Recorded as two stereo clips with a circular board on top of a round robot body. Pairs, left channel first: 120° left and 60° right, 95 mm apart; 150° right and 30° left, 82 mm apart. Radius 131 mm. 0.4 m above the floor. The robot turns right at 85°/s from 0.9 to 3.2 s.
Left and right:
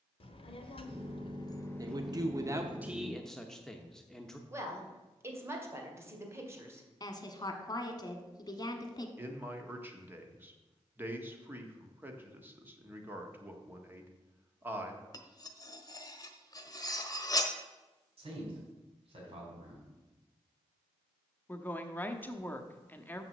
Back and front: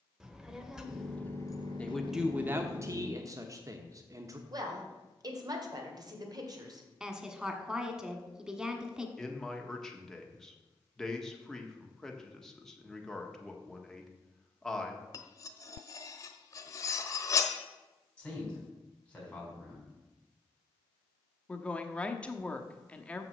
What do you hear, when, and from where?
0.2 s a child speaking: 115° left, 1.3 m; by 2.8 s 85° right, 1.3 m
1.8 s a man speaking: 85° right, 1.0 m; by 4.4 s 35° left, 1.0 m
4.5 s a woman speaking: straight ahead, 2 m
7.0 s a woman speaking: 105° left, 1.6 m
9.2 s a man speaking: 75° right, 1.5 m
15.1 s cutlery clinking: 165° left, 1.0 m
18.2 s a man speaking: 75° right, 5 m
21.5 s a woman speaking: 160° left, 1.1 m